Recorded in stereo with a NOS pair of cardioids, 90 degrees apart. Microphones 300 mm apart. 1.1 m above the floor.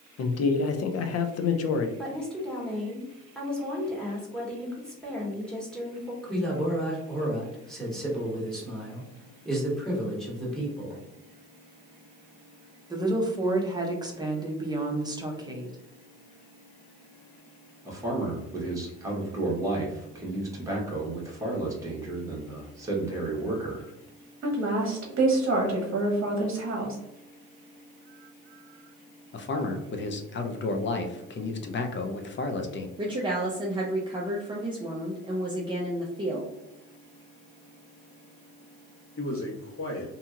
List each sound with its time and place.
0.2 s a man speaking: 55° left, 0.6 m
2.0 s a woman speaking: 5° left, 1.6 m
6.2 s a man speaking: straight ahead, 1.5 m
12.9 s a woman speaking: 15° right, 0.8 m
17.9 s a man speaking: 10° right, 1.1 m
24.4 s a woman speaking: 45° right, 1.0 m
29.3 s a man speaking: 40° left, 0.6 m
33.0 s a woman speaking: 15° right, 0.6 m
39.2 s a man speaking: 45° left, 1.5 m